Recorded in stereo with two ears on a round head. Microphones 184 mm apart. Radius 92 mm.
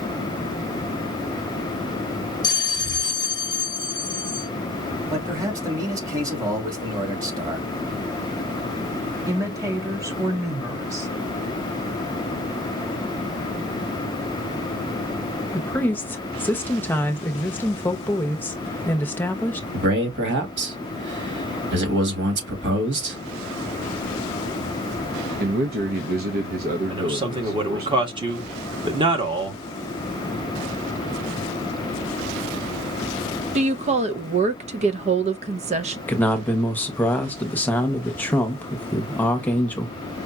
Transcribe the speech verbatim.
But perhaps the meanest case of all was the Northern Star. Imitators were numerous. The priests systematized existing folk beliefs and established brave, perhaps, as it was once proposed. In winter, he visited his other I know something of what it will cost you, but not all. Do you call it work to get hold of concession? Could not have been more surprised at the sound of the trump of the archangel.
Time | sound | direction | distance
2.4 | a bell | 20° left (ahead or behind) | 0.7 m
5.1 | a man speaking | 15° right (ahead or behind) | 2 m
9.3 | a woman speaking | 15° right (ahead or behind) | 1.5 m
15.5 | a woman speaking | 10° left (ahead or behind) | 0.7 m
19.7 | a man speaking | 55° right (ahead or behind) | 2.0 m
25.4 | a man speaking | 45° right (ahead or behind) | 0.7 m
26.9 | a man speaking | 20° right (ahead or behind) | 1.4 m
33.5 | a woman speaking | 30° right (ahead or behind) | 0.6 m
36.1 | a man speaking | 5° left (ahead or behind) | 0.9 m